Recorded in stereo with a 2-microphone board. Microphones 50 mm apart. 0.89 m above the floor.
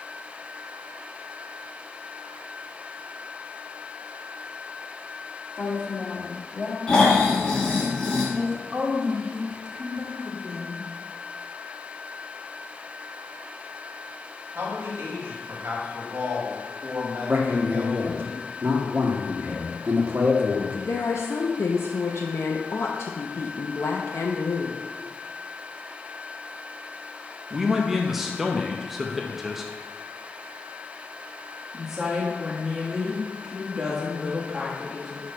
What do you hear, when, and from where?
5.6 s a woman speaking: 45° left (ahead or behind), 2 m
6.9 s snoring: 20° left (ahead or behind), 2 m
8.3 s a woman speaking: 15° right (ahead or behind), 1.6 m
14.6 s a man speaking: 55° right (ahead or behind), 1.7 m
17.3 s a man speaking: 45° right (ahead or behind), 1.4 m
20.9 s a woman speaking: 60° left (ahead or behind), 0.6 m
27.5 s a man speaking: 5° right (ahead or behind), 0.6 m
31.7 s a woman speaking: 10° right (ahead or behind), 1.4 m